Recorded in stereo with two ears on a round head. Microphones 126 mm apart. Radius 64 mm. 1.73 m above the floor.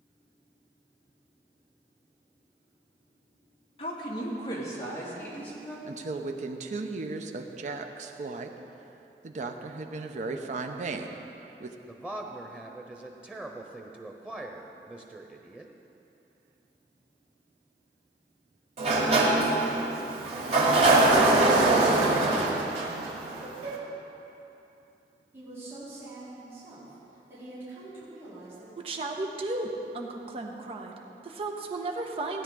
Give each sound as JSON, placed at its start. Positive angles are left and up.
{"t": 3.8, "sound": "a woman speaking", "side_deg": 40, "distance_m": 2.0}
{"t": 5.9, "sound": "a woman speaking", "side_deg": -55, "distance_m": 0.8}
{"t": 11.9, "sound": "a man speaking", "side_deg": -5, "distance_m": 0.7}
{"t": 18.8, "sound": "a sliding door", "side_deg": -45, "distance_m": 2.0}
{"t": 25.3, "sound": "a woman speaking", "side_deg": -20, "distance_m": 4.0}
{"t": 28.8, "sound": "a woman speaking", "side_deg": -40, "distance_m": 1.1}